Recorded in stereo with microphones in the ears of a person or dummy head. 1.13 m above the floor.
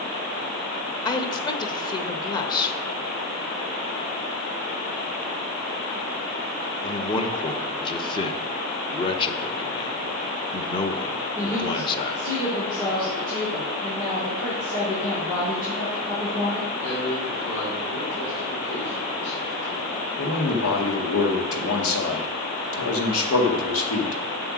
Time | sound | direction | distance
1.1 | a woman speaking | 25° left (ahead or behind) | 1.3 m
6.8 | a man speaking | 30° left (ahead or behind) | 1.1 m
11.3 | a woman speaking | 20° left (ahead or behind) | 2.5 m
16.8 | a man speaking | 75° left (ahead or behind) | 3.5 m
20.2 | a man speaking | 85° left | 1.8 m